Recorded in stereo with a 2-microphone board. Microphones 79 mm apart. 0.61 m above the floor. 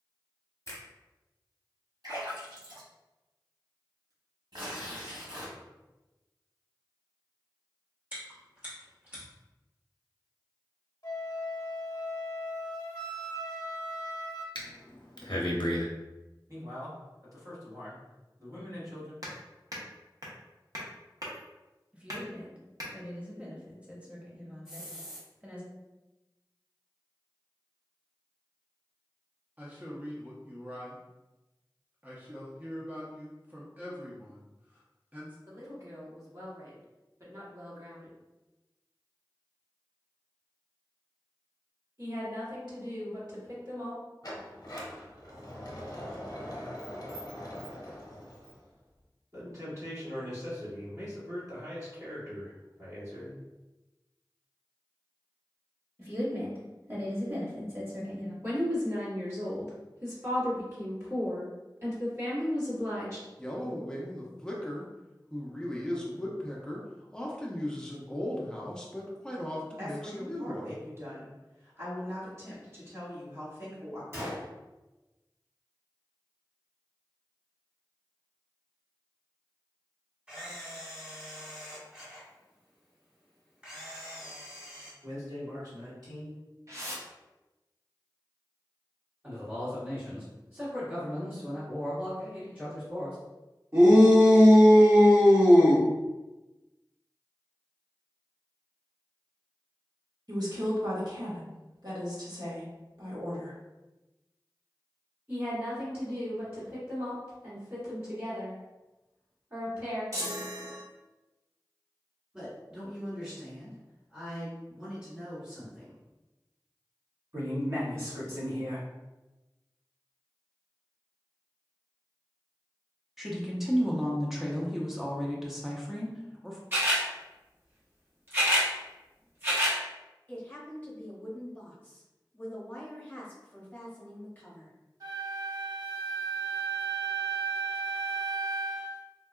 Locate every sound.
0.7 s a finger snap: 40° left (ahead or behind), 0.9 m
2.0 s a splash: 70° right (ahead or behind), 1.4 m
4.5 s tearing paper: 65° right (ahead or behind), 1.3 m
8.1 s chewing: 20° right (ahead or behind), 1.1 m
11.0 s a flute: 65° left (ahead or behind), 0.7 m
14.6 s breathing: 85° left, 0.6 m
16.5 s a man speaking: 45° right (ahead or behind), 1.2 m
19.2 s hammering: 50° right (ahead or behind), 0.7 m
21.9 s a woman speaking: 15° right (ahead or behind), 0.8 m
24.6 s a hiss: 10° right (ahead or behind), 1.1 m
29.6 s a man speaking: 25° right (ahead or behind), 0.6 m
35.5 s a woman speaking: 45° right (ahead or behind), 0.9 m
42.0 s a woman speaking: 60° right (ahead or behind), 1.9 m
44.2 s a sliding door: 55° left (ahead or behind), 0.7 m
49.3 s a man speaking: 45° right (ahead or behind), 1.6 m
56.0 s a woman speaking: 35° right (ahead or behind), 1.3 m
58.4 s a woman speaking: 40° right (ahead or behind), 1.4 m
63.4 s a man speaking: 10° left (ahead or behind), 0.6 m
69.8 s a woman speaking: 40° right (ahead or behind), 1.5 m
74.1 s a gunshot: 35° right (ahead or behind), 1.6 m
80.3 s a camera shutter: 15° right (ahead or behind), 1.1 m
85.0 s a man speaking: 55° right (ahead or behind), 1.9 m
86.7 s a whoosh: 40° right (ahead or behind), 0.6 m
89.2 s a man speaking: 25° right (ahead or behind), 1.2 m
93.7 s a shout: 40° right (ahead or behind), 1.4 m
100.3 s a woman speaking: 60° right (ahead or behind), 1.2 m
105.3 s a woman speaking: 35° right (ahead or behind), 1.4 m
110.1 s a chime: 45° right (ahead or behind), 0.7 m
112.3 s a man speaking: 10° right (ahead or behind), 1.4 m
117.3 s a man speaking: 45° right (ahead or behind), 1.8 m
123.2 s a woman speaking: 5° right (ahead or behind), 0.6 m
126.7 s a camera shutter: 25° right (ahead or behind), 1.0 m
130.3 s a woman speaking: 20° left (ahead or behind), 1.1 m
135.0 s a flute: 55° right (ahead or behind), 1.1 m